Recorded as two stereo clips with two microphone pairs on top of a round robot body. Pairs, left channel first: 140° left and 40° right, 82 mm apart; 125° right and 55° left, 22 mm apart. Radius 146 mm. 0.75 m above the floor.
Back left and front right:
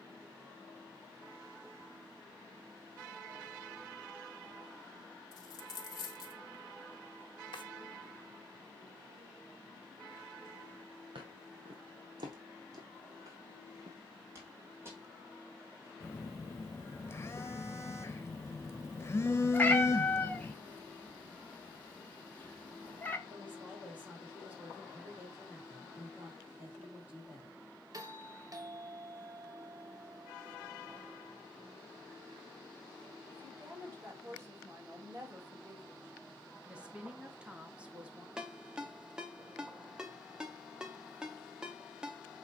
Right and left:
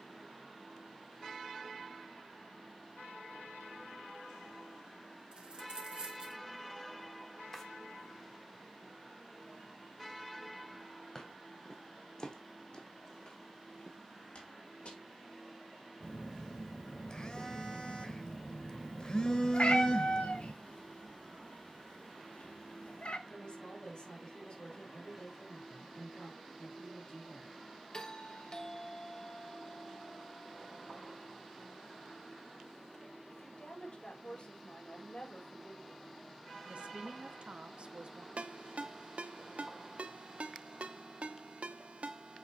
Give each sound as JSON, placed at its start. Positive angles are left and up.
{"t": 5.3, "sound": "a dropped coin", "azimuth_deg": 95, "distance_m": 1.2}
{"t": 7.5, "sound": "a drawer", "azimuth_deg": 165, "distance_m": 1.0}
{"t": 11.2, "sound": "footsteps", "azimuth_deg": -55, "distance_m": 2.0}
{"t": 16.0, "sound": "a phone buzzing", "azimuth_deg": -165, "distance_m": 1.5}
{"t": 19.5, "sound": "a cat meowing", "azimuth_deg": -150, "distance_m": 1.2}
{"t": 23.3, "sound": "a woman speaking", "azimuth_deg": -105, "distance_m": 3.0}
{"t": 27.9, "sound": "a doorbell", "azimuth_deg": -75, "distance_m": 1.6}
{"t": 33.3, "sound": "a woman speaking", "azimuth_deg": -95, "distance_m": 4.0}
{"t": 36.6, "sound": "a woman speaking", "azimuth_deg": 40, "distance_m": 1.2}
{"t": 38.4, "sound": "a ringtone", "azimuth_deg": 40, "distance_m": 0.9}